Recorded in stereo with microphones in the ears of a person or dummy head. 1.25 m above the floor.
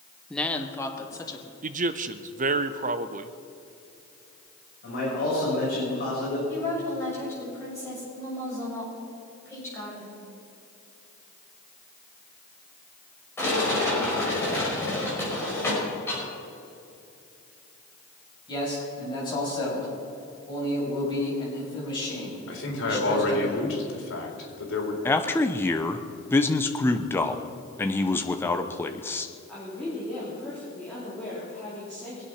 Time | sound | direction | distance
0.3 | a woman speaking | centre (ahead or behind) | 1.2 m
1.6 | a man speaking | 40° right (ahead or behind) | 0.6 m
4.8 | a man speaking | 55° left (ahead or behind) | 6 m
6.5 | a woman speaking | 15° left (ahead or behind) | 7.5 m
13.4 | a rattle | 15° left (ahead or behind) | 5.5 m
18.5 | a man speaking | 25° left (ahead or behind) | 6 m
22.5 | a man speaking | 85° left | 4 m
25.1 | a man speaking | 10° left (ahead or behind) | 0.7 m
29.5 | a woman speaking | 5° left (ahead or behind) | 3.5 m